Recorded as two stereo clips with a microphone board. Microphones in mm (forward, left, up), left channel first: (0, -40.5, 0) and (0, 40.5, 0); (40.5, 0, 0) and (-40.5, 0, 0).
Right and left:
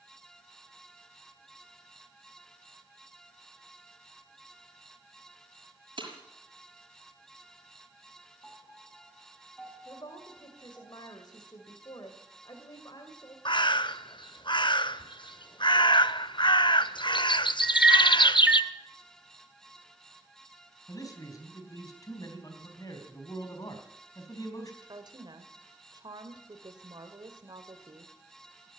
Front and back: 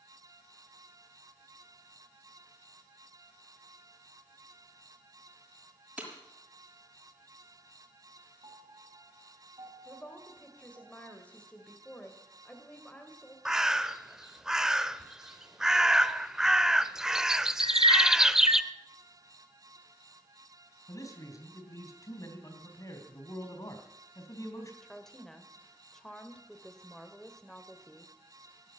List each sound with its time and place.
6.0 s breaking glass: 105° left, 5.5 m
8.4 s a piano: 170° right, 4 m
9.8 s a woman speaking: 70° right, 1.9 m
13.4 s a bird: 95° right, 0.6 m
17.6 s a clink: 170° left, 4.5 m
20.9 s a man speaking: 45° right, 3 m
24.8 s a woman speaking: 85° left, 1.8 m